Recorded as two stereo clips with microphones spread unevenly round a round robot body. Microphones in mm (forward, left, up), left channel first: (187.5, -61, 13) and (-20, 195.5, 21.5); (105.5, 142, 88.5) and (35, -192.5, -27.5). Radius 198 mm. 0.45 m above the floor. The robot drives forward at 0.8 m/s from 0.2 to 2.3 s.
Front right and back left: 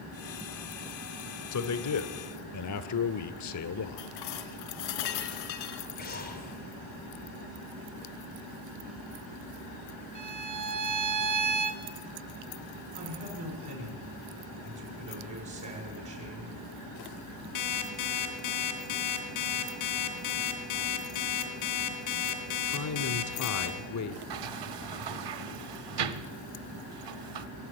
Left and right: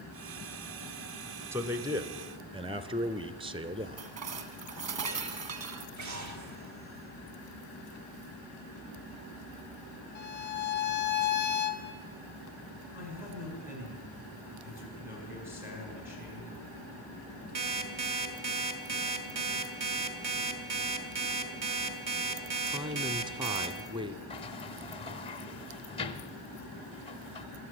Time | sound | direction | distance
1.5 | a man speaking | 30° right | 2.0 m
4.0 | dishes clattering | 60° right | 2.5 m
6.0 | an explosion | 120° right | 2.5 m
10.2 | a violin | 150° left | 2 m
12.9 | a man speaking | 175° left | 6.5 m
17.6 | an alarm clock | 70° right | 3 m
22.7 | a man speaking | 45° right | 1.1 m
24.3 | a sliding door | 155° left | 0.7 m